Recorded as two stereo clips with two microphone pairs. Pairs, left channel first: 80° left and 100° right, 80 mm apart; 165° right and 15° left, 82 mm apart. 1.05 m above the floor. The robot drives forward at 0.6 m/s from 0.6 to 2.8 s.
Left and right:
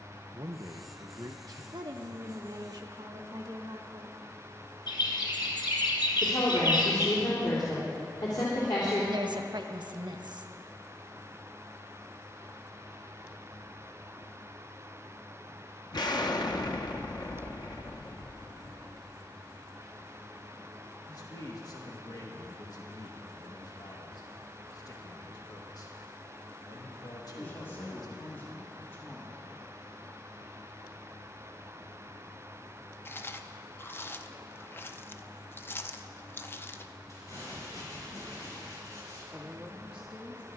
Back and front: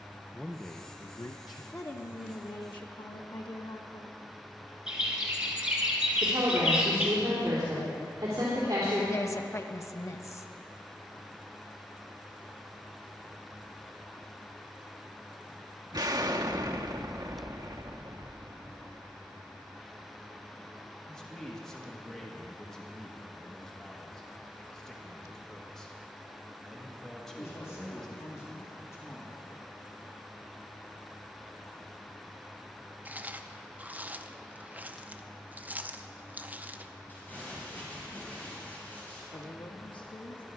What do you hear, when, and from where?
0.3 s a man speaking: 80° right, 0.6 m; by 1.6 s 135° right, 0.8 m
1.7 s a woman speaking: 110° right, 0.9 m; by 4.2 s 140° right, 1.3 m
4.9 s a bird: 95° left, 2.5 m
6.2 s a woman speaking: 55° left, 3 m
9.1 s a woman speaking: 115° right, 1.0 m
15.9 s an explosion: 50° left, 0.9 m
21.1 s a man speaking: 110° left, 1.6 m
27.4 s a man speaking: 140° left, 2.5 m
33.0 s chewing: 55° left, 0.6 m
37.1 s crumpling: 125° left, 5.5 m
39.3 s a woman speaking: straight behind, 1.5 m